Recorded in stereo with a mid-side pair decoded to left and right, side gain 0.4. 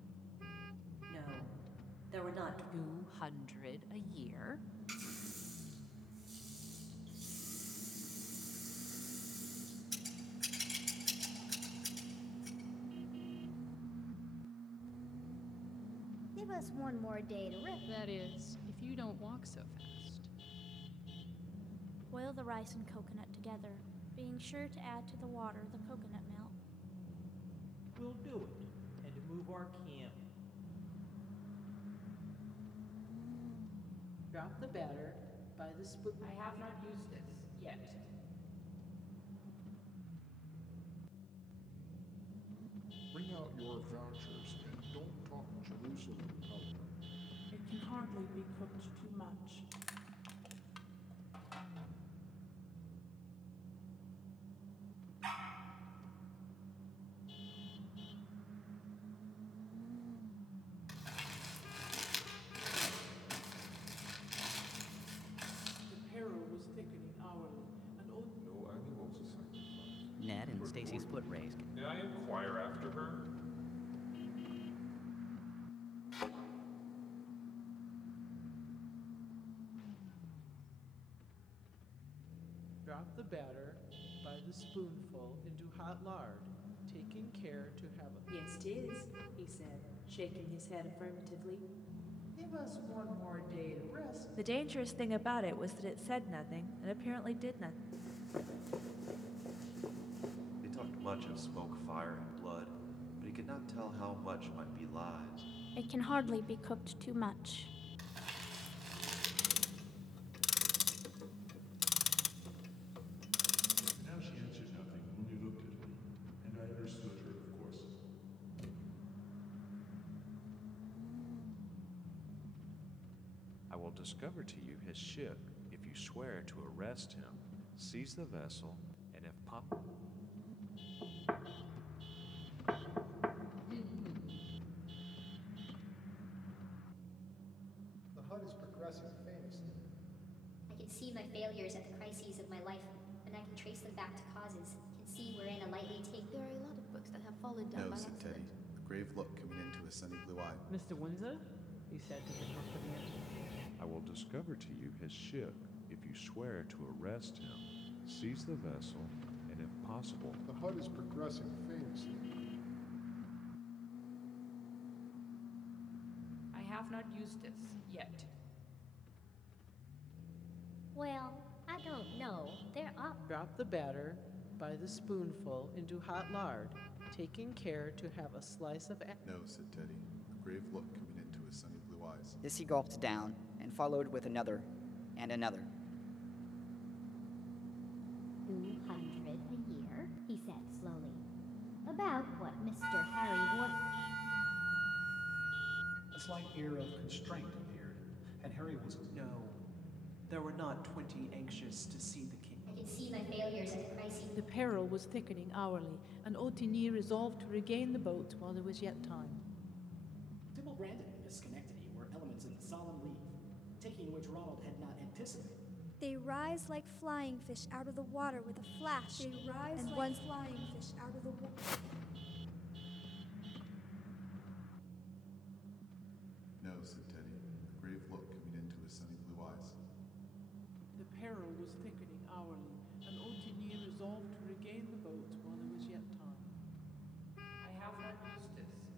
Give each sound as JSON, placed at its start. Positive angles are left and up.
{"t": 1.1, "sound": "a woman speaking", "azimuth_deg": -70, "distance_m": 3.5}
{"t": 2.7, "sound": "a woman speaking", "azimuth_deg": 40, "distance_m": 0.7}
{"t": 4.9, "sound": "a running tap", "azimuth_deg": -50, "distance_m": 8.0}
{"t": 9.9, "sound": "scissors", "azimuth_deg": -10, "distance_m": 9.5}
{"t": 16.4, "sound": "a woman speaking", "azimuth_deg": 0, "distance_m": 1.5}
{"t": 17.9, "sound": "a woman speaking", "azimuth_deg": 30, "distance_m": 1.1}
{"t": 22.1, "sound": "a woman speaking", "azimuth_deg": -45, "distance_m": 0.8}
{"t": 28.0, "sound": "a man speaking", "azimuth_deg": -20, "distance_m": 1.4}
{"t": 34.3, "sound": "a woman speaking", "azimuth_deg": -5, "distance_m": 3.5}
{"t": 36.2, "sound": "a woman speaking", "azimuth_deg": 15, "distance_m": 4.0}
{"t": 43.1, "sound": "a man speaking", "azimuth_deg": -50, "distance_m": 2.0}
{"t": 47.5, "sound": "a woman speaking", "azimuth_deg": 20, "distance_m": 3.0}
{"t": 49.7, "sound": "crushing", "azimuth_deg": 0, "distance_m": 1.6}
{"t": 55.2, "sound": "a dog barking", "azimuth_deg": -70, "distance_m": 4.0}
{"t": 60.9, "sound": "crumpling", "azimuth_deg": -15, "distance_m": 5.0}
{"t": 65.9, "sound": "a woman speaking", "azimuth_deg": -25, "distance_m": 4.5}
{"t": 68.4, "sound": "a man speaking", "azimuth_deg": 0, "distance_m": 7.0}
{"t": 70.2, "sound": "a man speaking", "azimuth_deg": 10, "distance_m": 0.6}
{"t": 71.8, "sound": "a man speaking", "azimuth_deg": 5, "distance_m": 6.0}
{"t": 76.1, "sound": "a thud", "azimuth_deg": 35, "distance_m": 2.5}
{"t": 82.9, "sound": "a woman speaking", "azimuth_deg": -50, "distance_m": 1.5}
{"t": 88.3, "sound": "a woman speaking", "azimuth_deg": 15, "distance_m": 3.0}
{"t": 92.4, "sound": "a woman speaking", "azimuth_deg": -10, "distance_m": 7.5}
{"t": 94.4, "sound": "a woman speaking", "azimuth_deg": -5, "distance_m": 1.2}
{"t": 97.9, "sound": "running footsteps", "azimuth_deg": 5, "distance_m": 4.5}
{"t": 100.6, "sound": "a man speaking", "azimuth_deg": -40, "distance_m": 3.0}
{"t": 105.8, "sound": "a woman speaking", "azimuth_deg": 30, "distance_m": 0.8}
{"t": 108.0, "sound": "crumpling", "azimuth_deg": -55, "distance_m": 3.5}
{"t": 109.4, "sound": "ticking", "azimuth_deg": 45, "distance_m": 0.7}
{"t": 114.0, "sound": "a man speaking", "azimuth_deg": -30, "distance_m": 7.5}
{"t": 118.6, "sound": "a thud", "azimuth_deg": -10, "distance_m": 2.5}
{"t": 123.7, "sound": "a man speaking", "azimuth_deg": -20, "distance_m": 1.1}
{"t": 129.7, "sound": "knocking", "azimuth_deg": -15, "distance_m": 1.4}
{"t": 133.6, "sound": "laughter", "azimuth_deg": 5, "distance_m": 8.5}
{"t": 138.2, "sound": "a man speaking", "azimuth_deg": -15, "distance_m": 5.5}
{"t": 140.7, "sound": "a woman speaking", "azimuth_deg": 5, "distance_m": 3.5}
{"t": 146.3, "sound": "a woman speaking", "azimuth_deg": 10, "distance_m": 2.0}
{"t": 147.7, "sound": "a man speaking", "azimuth_deg": -60, "distance_m": 1.6}
{"t": 150.7, "sound": "a woman speaking", "azimuth_deg": -20, "distance_m": 1.1}
{"t": 152.0, "sound": "a bird", "azimuth_deg": 10, "distance_m": 2.5}
{"t": 153.8, "sound": "a man speaking", "azimuth_deg": 15, "distance_m": 0.5}
{"t": 160.5, "sound": "a man speaking", "azimuth_deg": 0, "distance_m": 2.5}
{"t": 166.5, "sound": "a woman speaking", "azimuth_deg": -10, "distance_m": 2.5}
{"t": 170.9, "sound": "a woman speaking", "azimuth_deg": 20, "distance_m": 1.8}
{"t": 173.3, "sound": "a woman speaking", "azimuth_deg": 15, "distance_m": 1.1}
{"t": 179.2, "sound": "a man speaking", "azimuth_deg": 5, "distance_m": 1.9}
{"t": 182.4, "sound": "a man speaking", "azimuth_deg": 20, "distance_m": 0.6}
{"t": 188.5, "sound": "a woman speaking", "azimuth_deg": 25, "distance_m": 1.1}
{"t": 192.8, "sound": "a flute", "azimuth_deg": -55, "distance_m": 2.5}
{"t": 196.1, "sound": "a man speaking", "azimuth_deg": -5, "distance_m": 7.5}
{"t": 199.1, "sound": "a woman speaking", "azimuth_deg": -55, "distance_m": 2.5}
{"t": 202.7, "sound": "a woman speaking", "azimuth_deg": -65, "distance_m": 9.0}
{"t": 204.4, "sound": "a woman speaking", "azimuth_deg": 55, "distance_m": 0.9}
{"t": 210.6, "sound": "a man speaking", "azimuth_deg": -50, "distance_m": 3.5}
{"t": 216.0, "sound": "a woman speaking", "azimuth_deg": 10, "distance_m": 0.6}
{"t": 219.2, "sound": "a woman speaking", "azimuth_deg": 15, "distance_m": 2.5}
{"t": 221.6, "sound": "a whoosh", "azimuth_deg": 35, "distance_m": 1.1}
{"t": 226.6, "sound": "a man speaking", "azimuth_deg": 50, "distance_m": 2.5}
{"t": 231.0, "sound": "a woman speaking", "azimuth_deg": -10, "distance_m": 2.5}
{"t": 237.6, "sound": "a woman speaking", "azimuth_deg": -60, "distance_m": 6.5}